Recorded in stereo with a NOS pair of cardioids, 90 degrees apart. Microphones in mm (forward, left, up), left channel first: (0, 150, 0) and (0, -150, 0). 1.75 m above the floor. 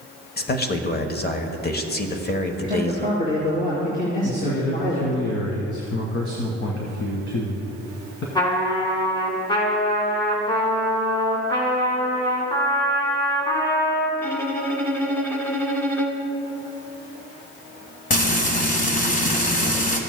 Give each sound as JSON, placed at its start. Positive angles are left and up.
{"t": 0.4, "sound": "a man speaking", "azimuth_deg": 35, "distance_m": 1.2}
{"t": 2.6, "sound": "a man speaking", "azimuth_deg": 30, "distance_m": 3.5}
{"t": 4.2, "sound": "a man speaking", "azimuth_deg": 50, "distance_m": 1.7}
{"t": 8.3, "sound": "a trumpet", "azimuth_deg": 15, "distance_m": 3.0}
{"t": 14.2, "sound": "a violin", "azimuth_deg": 5, "distance_m": 1.5}
{"t": 18.1, "sound": "frying", "azimuth_deg": 30, "distance_m": 1.6}